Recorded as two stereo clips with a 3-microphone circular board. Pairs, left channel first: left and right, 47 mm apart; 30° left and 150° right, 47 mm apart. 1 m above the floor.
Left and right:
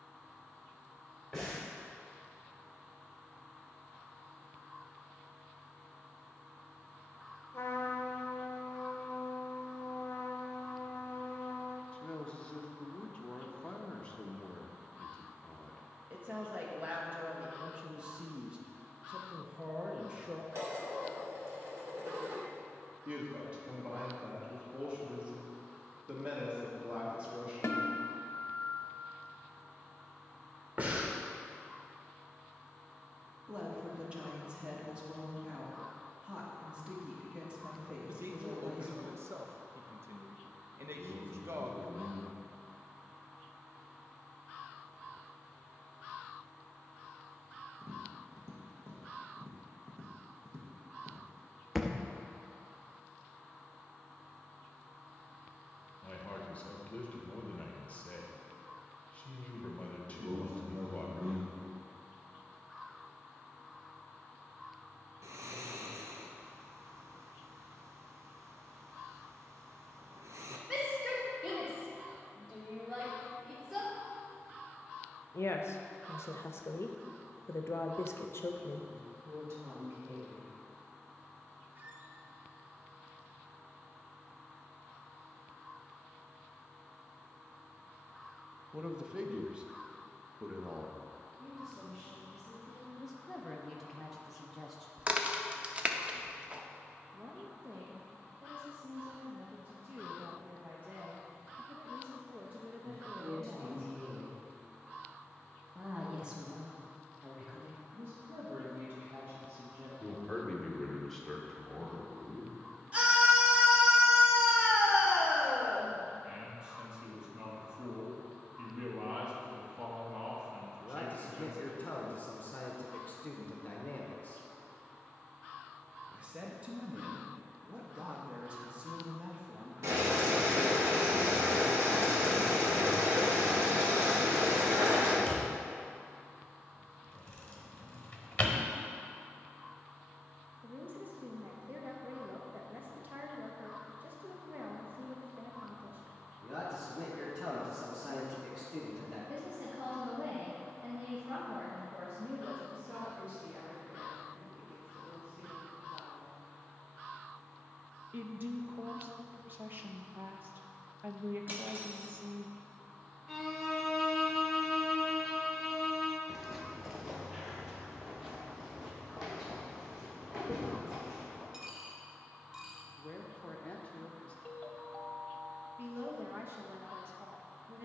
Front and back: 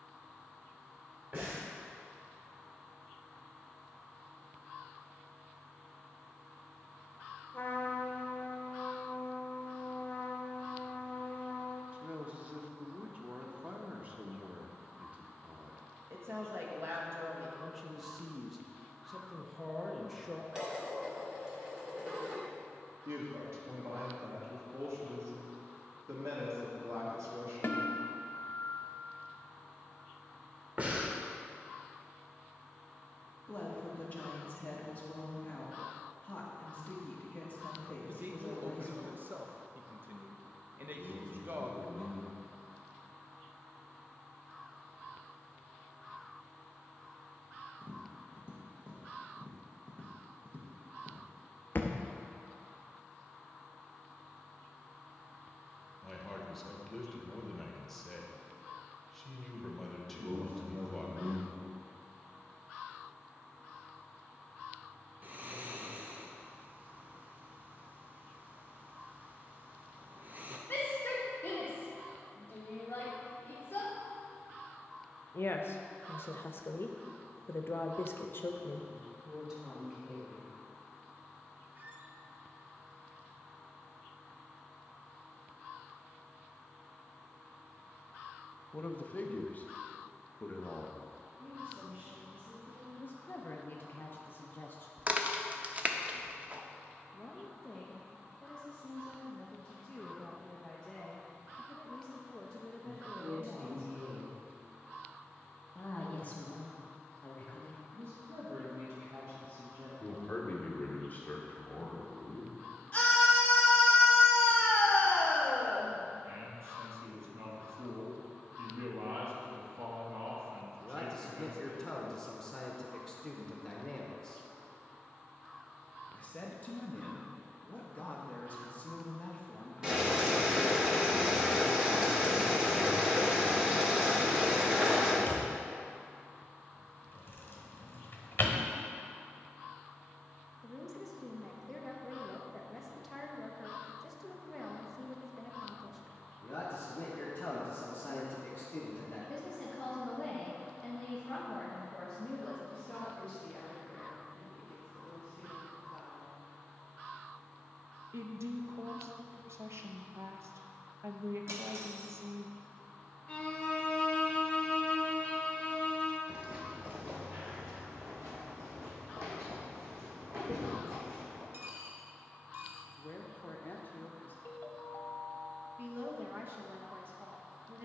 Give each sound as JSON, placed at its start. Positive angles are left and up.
{"t": 1.3, "sound": "breathing", "azimuth_deg": 175, "distance_m": 1.8}
{"t": 7.5, "sound": "a trumpet", "azimuth_deg": 70, "distance_m": 0.6}
{"t": 11.9, "sound": "a man speaking", "azimuth_deg": 155, "distance_m": 0.8}
{"t": 16.1, "sound": "a woman speaking", "azimuth_deg": -140, "distance_m": 1.1}
{"t": 17.6, "sound": "a man speaking", "azimuth_deg": -65, "distance_m": 0.6}
{"t": 20.5, "sound": "dishes clattering", "azimuth_deg": -75, "distance_m": 1.7}
{"t": 23.1, "sound": "a woman speaking", "azimuth_deg": -155, "distance_m": 1.8}
{"t": 27.6, "sound": "a guitar", "azimuth_deg": 65, "distance_m": 0.6}
{"t": 30.8, "sound": "breathing", "azimuth_deg": -115, "distance_m": 0.8}
{"t": 33.5, "sound": "a woman speaking", "azimuth_deg": -25, "distance_m": 1.3}
{"t": 38.1, "sound": "a man speaking", "azimuth_deg": -110, "distance_m": 0.7}
{"t": 40.9, "sound": "a man speaking", "azimuth_deg": -35, "distance_m": 1.9}
{"t": 47.8, "sound": "tapping", "azimuth_deg": -90, "distance_m": 1.2}
{"t": 51.8, "sound": "a thud", "azimuth_deg": -5, "distance_m": 0.5}
{"t": 56.0, "sound": "a man speaking", "azimuth_deg": 115, "distance_m": 0.9}
{"t": 60.1, "sound": "a man speaking", "azimuth_deg": -130, "distance_m": 1.0}
{"t": 65.2, "sound": "snoring", "azimuth_deg": -95, "distance_m": 0.6}
{"t": 70.7, "sound": "a shout", "azimuth_deg": -15, "distance_m": 1.9}
{"t": 75.3, "sound": "a woman speaking", "azimuth_deg": 65, "distance_m": 0.6}
{"t": 78.9, "sound": "a woman speaking", "azimuth_deg": -70, "distance_m": 1.7}
{"t": 81.8, "sound": "a squeak", "azimuth_deg": -110, "distance_m": 0.7}
{"t": 88.7, "sound": "a man speaking", "azimuth_deg": -20, "distance_m": 0.6}
{"t": 91.4, "sound": "a woman speaking", "azimuth_deg": 180, "distance_m": 1.2}
{"t": 93.0, "sound": "a woman speaking", "azimuth_deg": 0, "distance_m": 0.5}
{"t": 95.0, "sound": "a crack", "azimuth_deg": -125, "distance_m": 0.5}
{"t": 97.1, "sound": "a woman speaking", "azimuth_deg": -40, "distance_m": 0.7}
{"t": 102.8, "sound": "a woman speaking", "azimuth_deg": 175, "distance_m": 1.4}
{"t": 105.8, "sound": "a woman speaking", "azimuth_deg": -20, "distance_m": 1.1}
{"t": 107.9, "sound": "a woman speaking", "azimuth_deg": -130, "distance_m": 1.0}
{"t": 110.0, "sound": "a man speaking", "azimuth_deg": 15, "distance_m": 1.0}
{"t": 112.9, "sound": "a scream", "azimuth_deg": -25, "distance_m": 1.7}
{"t": 116.2, "sound": "a man speaking", "azimuth_deg": -160, "distance_m": 1.4}
{"t": 120.8, "sound": "a man speaking", "azimuth_deg": 100, "distance_m": 0.7}
{"t": 126.1, "sound": "a man speaking", "azimuth_deg": -25, "distance_m": 0.9}
{"t": 129.8, "sound": "boiling", "azimuth_deg": -75, "distance_m": 1.7}
{"t": 135.3, "sound": "a drawer", "azimuth_deg": 35, "distance_m": 1.0}
{"t": 140.6, "sound": "a woman speaking", "azimuth_deg": -60, "distance_m": 0.8}
{"t": 146.4, "sound": "a man speaking", "azimuth_deg": -15, "distance_m": 1.1}
{"t": 149.3, "sound": "a woman speaking", "azimuth_deg": -40, "distance_m": 1.2}
{"t": 152.7, "sound": "a woman speaking", "azimuth_deg": -30, "distance_m": 1.8}
{"t": 158.1, "sound": "a woman speaking", "azimuth_deg": -135, "distance_m": 0.6}
{"t": 161.5, "sound": "cutlery clinking", "azimuth_deg": -140, "distance_m": 0.7}
{"t": 163.3, "sound": "a violin", "azimuth_deg": -5, "distance_m": 0.7}
{"t": 166.3, "sound": "footsteps", "azimuth_deg": -170, "distance_m": 1.0}
{"t": 171.5, "sound": "a dropped coin", "azimuth_deg": -160, "distance_m": 0.8}
{"t": 173.0, "sound": "a woman speaking", "azimuth_deg": 45, "distance_m": 0.7}
{"t": 174.4, "sound": "a ringtone", "azimuth_deg": 30, "distance_m": 0.7}
{"t": 175.8, "sound": "a woman speaking", "azimuth_deg": -120, "distance_m": 1.0}